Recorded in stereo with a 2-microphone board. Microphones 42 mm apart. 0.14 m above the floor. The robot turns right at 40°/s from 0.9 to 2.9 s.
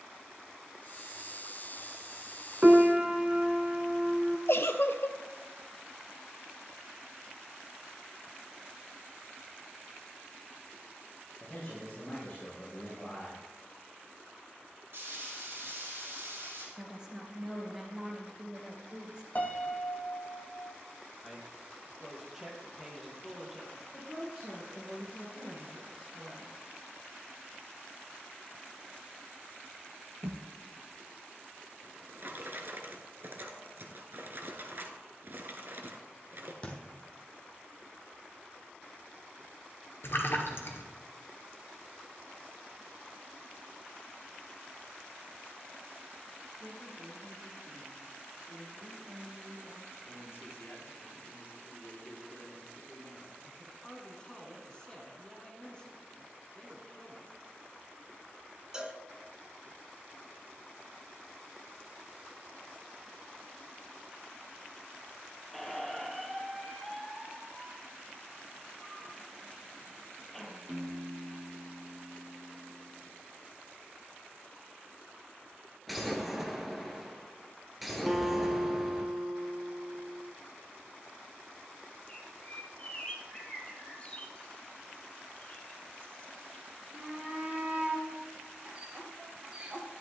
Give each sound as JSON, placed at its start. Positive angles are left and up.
{"t": 2.6, "sound": "a piano", "side_deg": -25, "distance_m": 0.6}
{"t": 4.5, "sound": "a giggle", "side_deg": 70, "distance_m": 0.6}
{"t": 11.4, "sound": "a man speaking", "side_deg": 25, "distance_m": 3.5}
{"t": 14.9, "sound": "frying", "side_deg": -60, "distance_m": 4.5}
{"t": 16.8, "sound": "a woman speaking", "side_deg": -20, "distance_m": 2.5}
{"t": 19.4, "sound": "a piano", "side_deg": 40, "distance_m": 1.1}
{"t": 21.2, "sound": "a man speaking", "side_deg": -5, "distance_m": 3.5}
{"t": 23.9, "sound": "a woman speaking", "side_deg": -5, "distance_m": 3.5}
{"t": 30.2, "sound": "a whoosh", "side_deg": -80, "distance_m": 1.1}
{"t": 31.8, "sound": "a drawer", "side_deg": -55, "distance_m": 0.9}
{"t": 36.6, "sound": "a thud", "side_deg": 25, "distance_m": 1.6}
{"t": 40.0, "sound": "a splash", "side_deg": 60, "distance_m": 1.3}
{"t": 46.6, "sound": "a woman speaking", "side_deg": -5, "distance_m": 5.0}
{"t": 50.0, "sound": "a man speaking", "side_deg": 50, "distance_m": 3.5}
{"t": 53.4, "sound": "a man speaking", "side_deg": 20, "distance_m": 1.4}
{"t": 58.7, "sound": "a cowbell", "side_deg": -15, "distance_m": 0.9}
{"t": 65.5, "sound": "a squeak", "side_deg": 5, "distance_m": 2.5}
{"t": 70.7, "sound": "a piano", "side_deg": -20, "distance_m": 3.0}
{"t": 75.9, "sound": "an explosion", "side_deg": 0, "distance_m": 1.3}
{"t": 78.1, "sound": "a guitar", "side_deg": -10, "distance_m": 0.7}
{"t": 82.1, "sound": "a bird", "side_deg": 25, "distance_m": 1.4}
{"t": 86.9, "sound": "a shout", "side_deg": -30, "distance_m": 2.5}